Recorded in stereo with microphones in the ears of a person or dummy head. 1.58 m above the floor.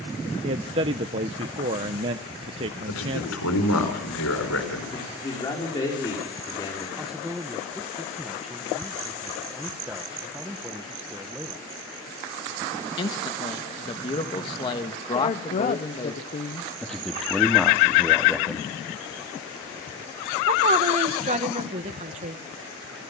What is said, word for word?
He had studied the place before and meant to take no chances. twenty miles from here, I reckon. He's driving Bailey again. The possibility of quick connection unstart without importance explored later. Instantly, the beautiful slave dropped the golden lace. That's a good twenty miles from here, I reckon. How far away is driving her through the country?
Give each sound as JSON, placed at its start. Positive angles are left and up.
{"t": 0.4, "sound": "a man speaking", "side_deg": -35, "distance_m": 0.6}
{"t": 2.9, "sound": "a man speaking", "side_deg": 85, "distance_m": 5.0}
{"t": 4.9, "sound": "a man speaking", "side_deg": 15, "distance_m": 5.5}
{"t": 7.0, "sound": "a man speaking", "side_deg": -5, "distance_m": 1.7}
{"t": 13.0, "sound": "a man speaking", "side_deg": 25, "distance_m": 1.5}
{"t": 15.2, "sound": "a woman speaking", "side_deg": 30, "distance_m": 1.1}
{"t": 16.8, "sound": "a man speaking", "side_deg": 0, "distance_m": 2.5}
{"t": 20.5, "sound": "a woman speaking", "side_deg": -40, "distance_m": 1.6}